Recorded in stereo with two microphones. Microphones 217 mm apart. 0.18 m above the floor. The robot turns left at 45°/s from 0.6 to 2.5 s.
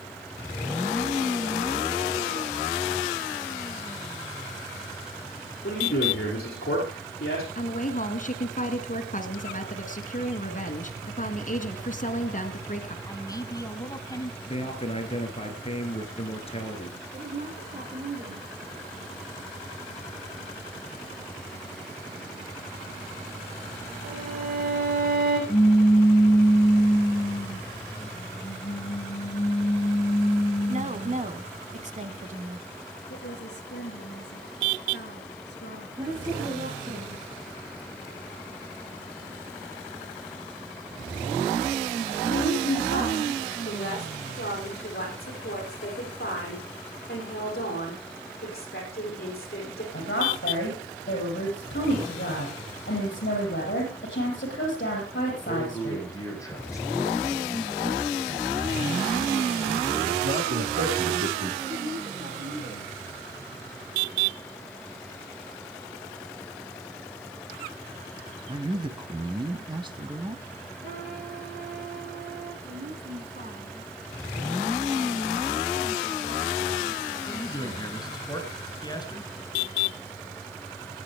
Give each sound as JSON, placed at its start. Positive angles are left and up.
{"t": 5.6, "sound": "a man speaking", "side_deg": 50, "distance_m": 7.0}
{"t": 7.5, "sound": "a woman speaking", "side_deg": 40, "distance_m": 1.8}
{"t": 13.0, "sound": "a man speaking", "side_deg": 15, "distance_m": 1.3}
{"t": 14.5, "sound": "a man speaking", "side_deg": 30, "distance_m": 3.0}
{"t": 17.1, "sound": "a woman speaking", "side_deg": -40, "distance_m": 4.0}
{"t": 24.0, "sound": "a violin", "side_deg": -40, "distance_m": 7.5}
{"t": 25.5, "sound": "a pop", "side_deg": 20, "distance_m": 1.6}
{"t": 30.7, "sound": "a woman speaking", "side_deg": -35, "distance_m": 1.2}
{"t": 33.1, "sound": "a woman speaking", "side_deg": 50, "distance_m": 2.5}
{"t": 36.0, "sound": "a woman speaking", "side_deg": -20, "distance_m": 4.5}
{"t": 42.3, "sound": "a woman speaking", "side_deg": 40, "distance_m": 6.5}
{"t": 43.6, "sound": "a woman speaking", "side_deg": 45, "distance_m": 9.0}
{"t": 49.9, "sound": "a woman speaking", "side_deg": 55, "distance_m": 7.0}
{"t": 55.5, "sound": "a man speaking", "side_deg": 15, "distance_m": 8.5}
{"t": 60.2, "sound": "a man speaking", "side_deg": -80, "distance_m": 6.0}
{"t": 61.6, "sound": "a woman speaking", "side_deg": -40, "distance_m": 6.5}
{"t": 68.5, "sound": "a man speaking", "side_deg": -20, "distance_m": 1.1}
{"t": 70.8, "sound": "a trumpet", "side_deg": -50, "distance_m": 3.5}
{"t": 72.7, "sound": "a woman speaking", "side_deg": -45, "distance_m": 2.0}
{"t": 77.3, "sound": "a man speaking", "side_deg": 20, "distance_m": 2.5}